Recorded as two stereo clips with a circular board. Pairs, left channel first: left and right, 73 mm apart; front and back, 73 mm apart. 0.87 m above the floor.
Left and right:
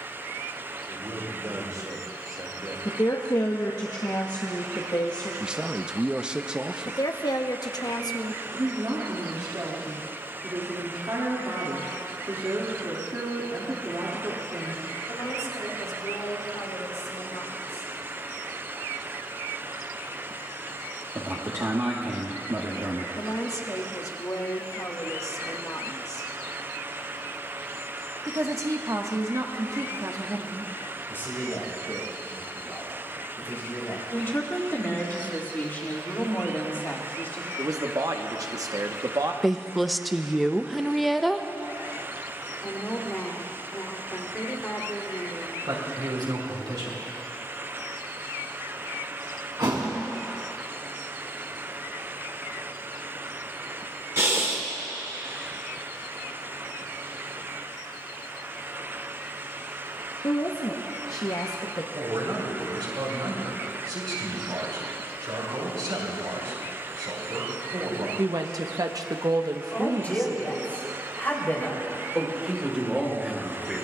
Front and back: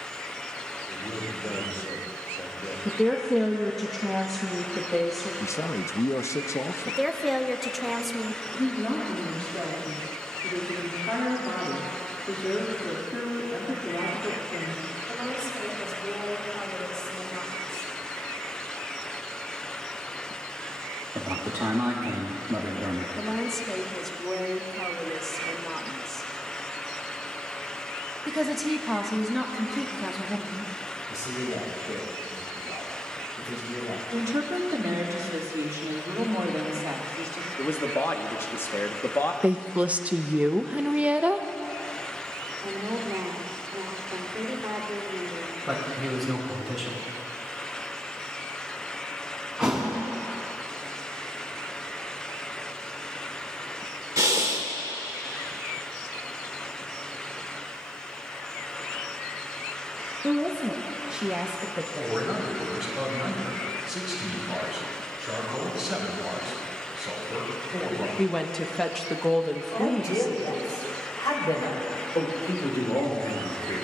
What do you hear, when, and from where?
0.9 s a man speaking: 55° right, 2.5 m
2.9 s a woman speaking: 85° left, 1.1 m
5.4 s a man speaking: 15° right, 0.6 m
6.9 s a woman speaking: 90° left, 0.8 m
8.5 s a woman speaking: 70° right, 2 m
15.1 s a woman speaking: 80° left, 4 m
21.1 s a man speaking: 125° right, 1.4 m
23.2 s a woman speaking: 85° left, 1.4 m
28.3 s a woman speaking: 90° right, 1.2 m
31.1 s a man speaking: 35° left, 5 m
34.1 s a woman speaking: 145° left, 2.5 m
37.6 s a man speaking: 55° right, 1.0 m
39.4 s a woman speaking: 175° left, 0.5 m
42.6 s a woman speaking: 145° left, 2.5 m
45.7 s a man speaking: 90° right, 4 m
49.6 s a thud: 100° right, 3.5 m
54.2 s breathing: 140° right, 1.4 m
60.2 s a woman speaking: 105° left, 0.9 m
61.9 s a man speaking: 100° right, 4.5 m
68.2 s a woman speaking: 85° right, 0.9 m
69.7 s a man speaking: 25° left, 3.5 m
72.2 s a man speaking: 10° right, 3.5 m